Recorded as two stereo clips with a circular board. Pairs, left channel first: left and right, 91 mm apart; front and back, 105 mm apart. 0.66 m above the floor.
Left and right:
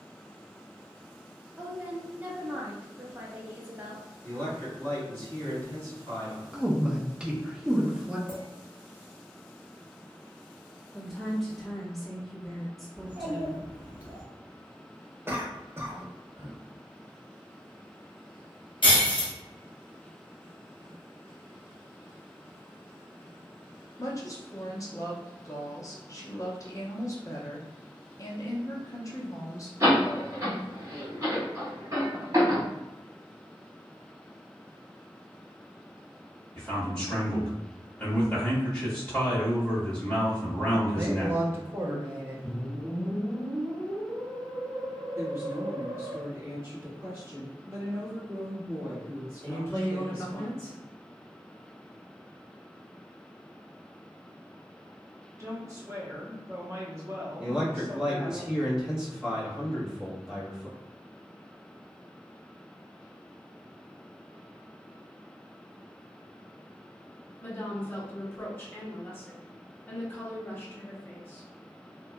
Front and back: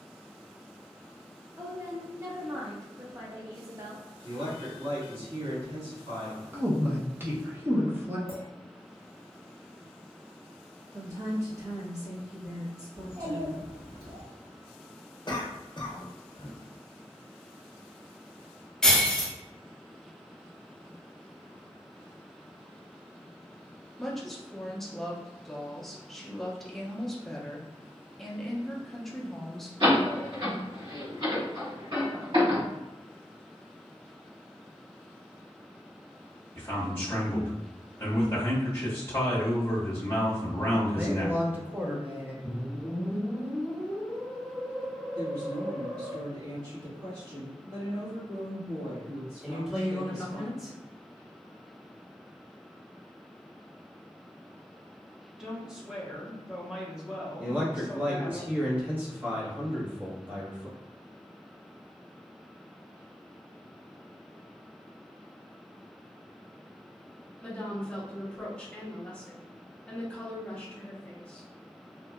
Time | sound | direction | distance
1.6 | a woman speaking | 145° right | 0.7 m
4.2 | a man speaking | 155° left | 1.9 m
6.5 | a woman speaking | 155° right | 0.5 m
8.3 | a clink | 150° right | 1.7 m
10.9 | a woman speaking | 175° left | 0.9 m
12.9 | a child speaking | 160° right | 1.6 m
15.3 | a cough | 30° right | 0.7 m
18.8 | breaking glass | 80° left | 0.6 m
24.0 | a woman speaking | 85° left | 0.7 m
29.8 | a door slam | 140° right | 1.4 m
36.5 | a man speaking | 35° left | 1.0 m
40.9 | a man speaking | 120° right | 0.5 m
42.4 | a whoosh | 80° right | 1.0 m
45.2 | a woman speaking | 145° right | 1.6 m
49.4 | a man speaking | 95° left | 1.1 m
55.4 | a woman speaking | 100° right | 0.8 m
57.4 | a man speaking | 150° right | 0.8 m
67.4 | a woman speaking | 65° left | 0.8 m